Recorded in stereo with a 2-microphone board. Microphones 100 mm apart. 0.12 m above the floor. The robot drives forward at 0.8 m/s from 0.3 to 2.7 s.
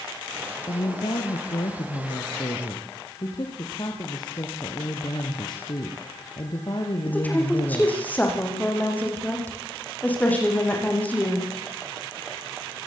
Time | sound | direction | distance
0.7 | a woman speaking | 60° left (ahead or behind) | 2 m
7.0 | a woman speaking | 15° left (ahead or behind) | 5.5 m